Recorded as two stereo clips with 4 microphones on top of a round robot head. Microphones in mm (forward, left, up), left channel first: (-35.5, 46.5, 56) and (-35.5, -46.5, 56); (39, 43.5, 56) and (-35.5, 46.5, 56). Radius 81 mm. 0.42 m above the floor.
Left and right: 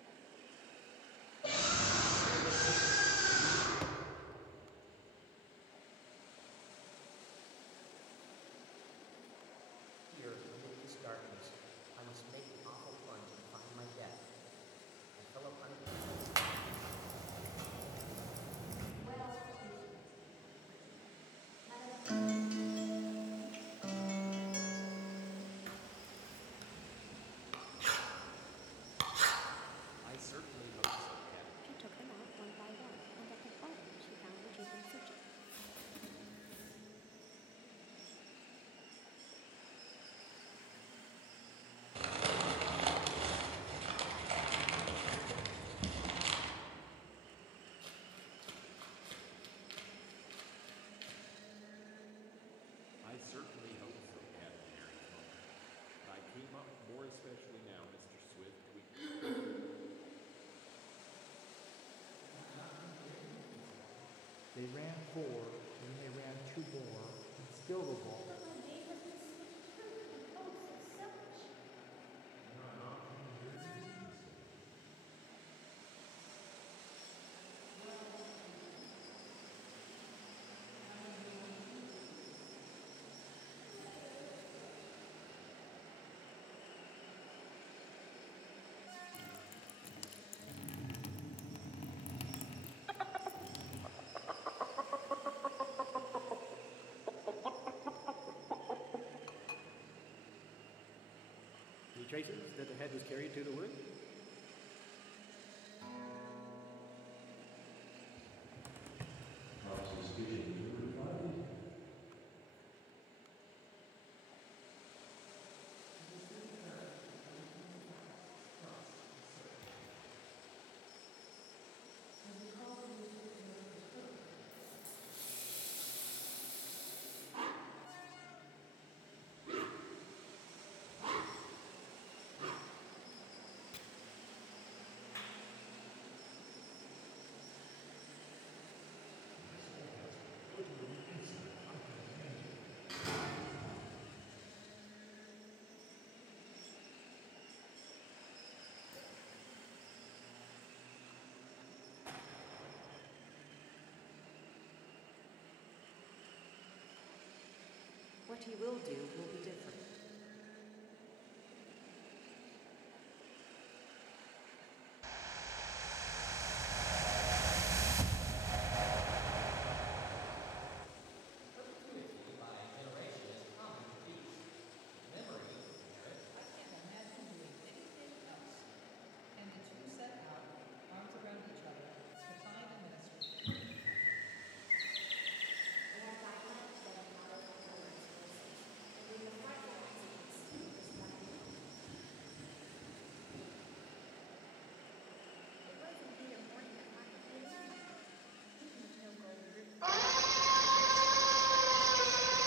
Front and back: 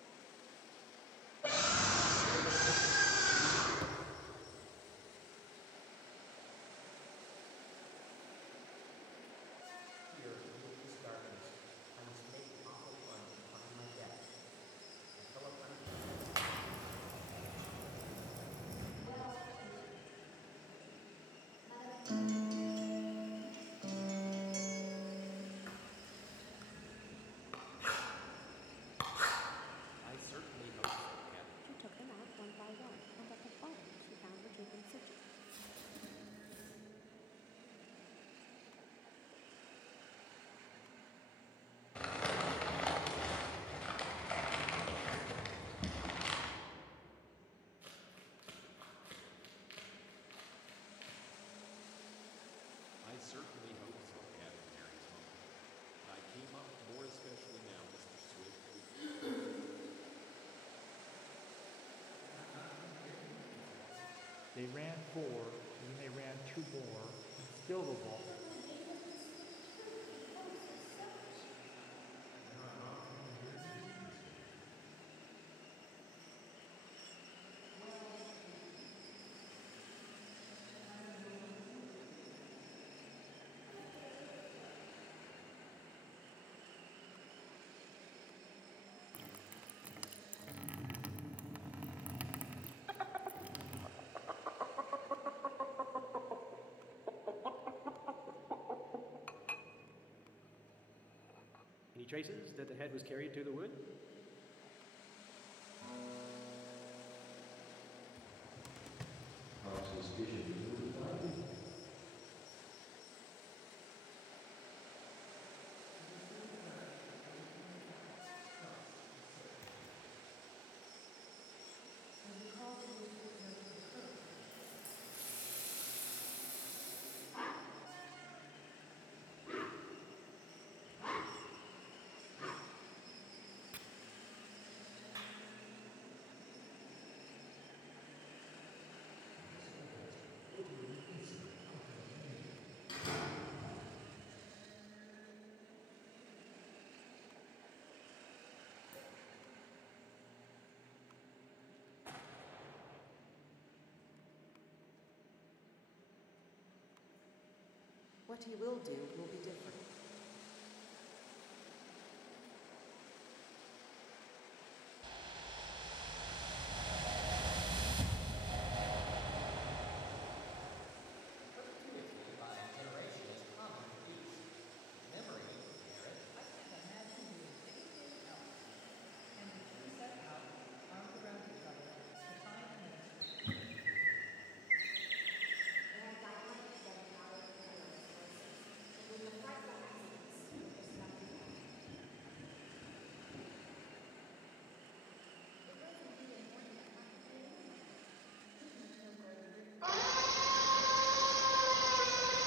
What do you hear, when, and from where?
1.4 s a scream: 60° left, 2.5 m; by 3.7 s 65° left, 4.5 m
3.8 s a thud: 175° left, 0.6 m
10.1 s a man speaking: 135° right, 2 m
15.9 s ticking: 140° right, 1.8 m
19.0 s a woman speaking: 15° right, 3.5 m
22.1 s a guitar: 165° right, 2 m
25.7 s writing: 75° right, 1.0 m
30.0 s a man speaking: 50° right, 1.2 m
31.6 s a woman speaking: 5° left, 0.8 m
35.2 s tape being pulled: 165° left, 4 m
42.0 s crumpling: 80° right, 1.4 m
47.8 s crumpling: 115° right, 2.5 m
53.0 s a man speaking: 105° right, 1.1 m
58.9 s throat clearing: 5° right, 6.5 m
62.2 s a man speaking: 65° left, 6 m
64.5 s a man speaking: 65° left, 0.9 m
68.3 s a woman speaking: 10° right, 3 m
72.4 s a man speaking: 30° left, 6 m
77.7 s a woman speaking: 75° right, 3 m
83.7 s a child speaking: 145° left, 3.5 m
89.1 s dripping: 105° left, 0.5 m
92.9 s laughter: 175° right, 1.0 m
99.3 s dishes clattering: 65° left, 0.7 m
102.0 s a man speaking: 135° left, 1.0 m
105.8 s a guitar: 130° right, 3.5 m
108.2 s a cupboard door: 105° right, 0.8 m
109.6 s a man speaking: 80° left, 6.5 m
116.0 s a woman speaking: 5° right, 3 m
119.6 s a splash: 50° left, 3 m
122.2 s a woman speaking: 95° left, 3 m
124.5 s a running tap: 115° left, 5.5 m
127.3 s a whoosh: 80° right, 0.9 m
133.7 s chopping: 110° left, 0.9 m
135.2 s a clap: 145° left, 2 m
139.4 s a man speaking: 165° right, 4.5 m
142.9 s a door slam: 5° left, 5.5 m
148.9 s a clink: 65° left, 3.5 m
152.1 s an explosion: 145° right, 1.5 m
158.3 s a woman speaking: 5° left, 1.2 m
165.0 s a whoosh: 150° right, 0.7 m
171.4 s a man speaking: 35° left, 2.5 m
176.3 s a woman speaking: 80° right, 2.5 m
183.2 s a bird: 120° left, 1.3 m
185.9 s a woman speaking: 80° right, 2 m
190.5 s tapping: 80° right, 3.5 m
195.7 s a woman speaking: 160° right, 1.8 m
199.8 s a scream: 140° right, 2 m